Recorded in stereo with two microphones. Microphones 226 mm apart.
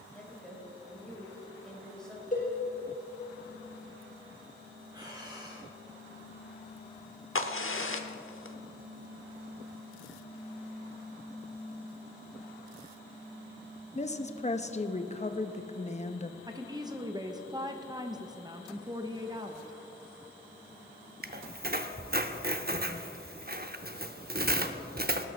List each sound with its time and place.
0.1 s a woman speaking: 5° left (ahead or behind), 5 m
2.3 s a cowbell: 35° left (ahead or behind), 5 m
4.9 s breathing: 20° right (ahead or behind), 4 m
7.3 s a crack: 65° left (ahead or behind), 0.9 m
13.9 s a woman speaking: 30° left (ahead or behind), 0.7 m
16.5 s a woman speaking: 20° right (ahead or behind), 0.9 m
21.2 s a squeak: 45° right (ahead or behind), 0.7 m